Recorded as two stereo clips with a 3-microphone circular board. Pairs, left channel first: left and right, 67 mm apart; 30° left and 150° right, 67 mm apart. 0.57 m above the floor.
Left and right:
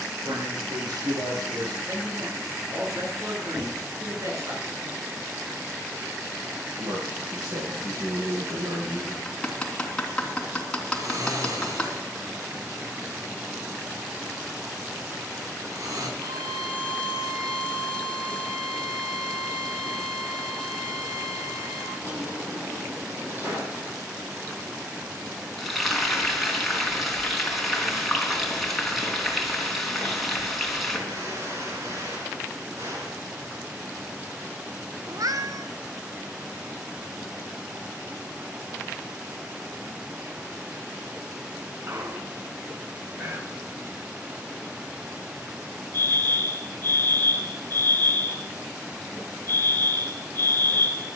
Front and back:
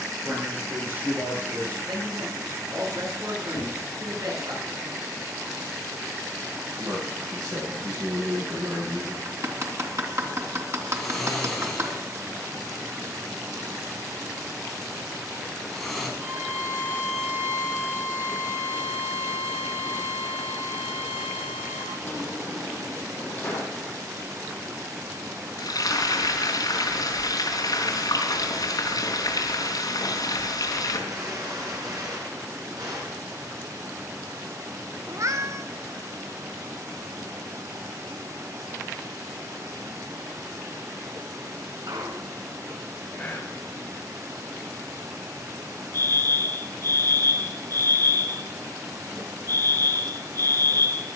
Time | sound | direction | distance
0.2 | a man speaking | 90° right | 7.5 m
1.9 | a man speaking | 130° right | 7 m
3.5 | knocking | 30° right | 5.5 m
6.8 | a man speaking | 110° right | 9.5 m
9.2 | hammering | 165° left | 3 m
10.9 | snoring | 55° right | 5 m
16.2 | a violin | 95° right | 4.5 m
22.0 | a drawer | 30° right | 8 m
25.6 | frying | straight ahead | 4.5 m
31.1 | a gunshot | 130° right | 9 m
35.1 | a cat meowing | 115° right | 1.3 m
41.9 | a clunk | 140° right | 3 m
43.2 | whispering | 40° right | 4 m
45.9 | a fire alarm | 50° left | 2.5 m